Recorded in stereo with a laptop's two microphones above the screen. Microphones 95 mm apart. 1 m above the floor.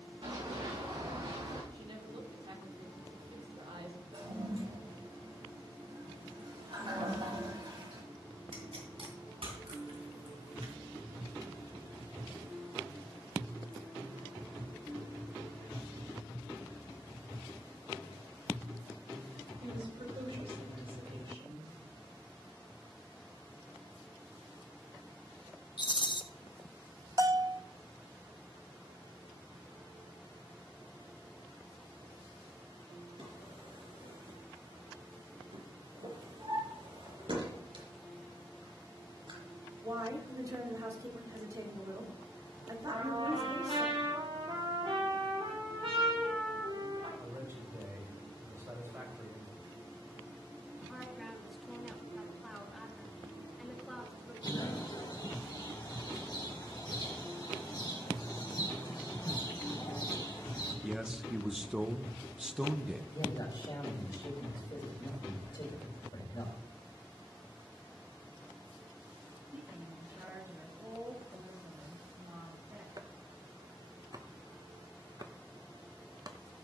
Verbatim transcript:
Why? The return of the housekeeper hesitating a little. I thought you were going to say so. A wretched day, unsatisfactory. Our ground was torn up by the plow of iron, and the clouds pushed up. Yes, he was stoned, stone dead. Then got shouting and shaking his fist at nothing in particular, but enough.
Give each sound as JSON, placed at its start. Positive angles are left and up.
{"t": 0.2, "sound": "running footsteps", "side_deg": -80, "distance_m": 5.0}
{"t": 1.7, "sound": "a woman speaking", "side_deg": -65, "distance_m": 3.0}
{"t": 4.1, "sound": "a toilet flushing", "side_deg": -70, "distance_m": 5.5}
{"t": 8.5, "sound": "a pop", "side_deg": -80, "distance_m": 3.0}
{"t": 13.7, "sound": "a ringtone", "side_deg": -60, "distance_m": 5.5}
{"t": 19.6, "sound": "a woman speaking", "side_deg": -80, "distance_m": 3.5}
{"t": 25.8, "sound": "a rattle", "side_deg": 55, "distance_m": 0.8}
{"t": 27.2, "sound": "a bell", "side_deg": -40, "distance_m": 0.6}
{"t": 33.2, "sound": "a drawer", "side_deg": -65, "distance_m": 4.0}
{"t": 39.8, "sound": "a woman speaking", "side_deg": -40, "distance_m": 1.9}
{"t": 42.9, "sound": "a trumpet", "side_deg": -80, "distance_m": 5.5}
{"t": 47.2, "sound": "a man speaking", "side_deg": -30, "distance_m": 4.0}
{"t": 50.8, "sound": "a woman speaking", "side_deg": 0, "distance_m": 1.3}
{"t": 54.4, "sound": "a bird", "side_deg": 50, "distance_m": 3.5}
{"t": 60.8, "sound": "a man speaking", "side_deg": -10, "distance_m": 0.9}
{"t": 63.1, "sound": "a man speaking", "side_deg": 50, "distance_m": 5.0}
{"t": 69.5, "sound": "a woman speaking", "side_deg": -30, "distance_m": 1.5}
{"t": 73.0, "sound": "chopping", "side_deg": -40, "distance_m": 0.8}